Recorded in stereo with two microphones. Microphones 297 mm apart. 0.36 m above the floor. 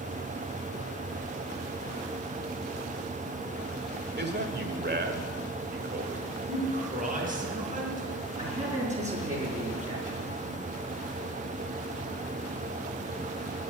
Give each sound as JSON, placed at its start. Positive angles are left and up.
{"t": 4.2, "sound": "a man speaking", "side_deg": -35, "distance_m": 1.5}
{"t": 6.5, "sound": "a man speaking", "side_deg": -25, "distance_m": 4.0}
{"t": 8.4, "sound": "a man speaking", "side_deg": -25, "distance_m": 4.5}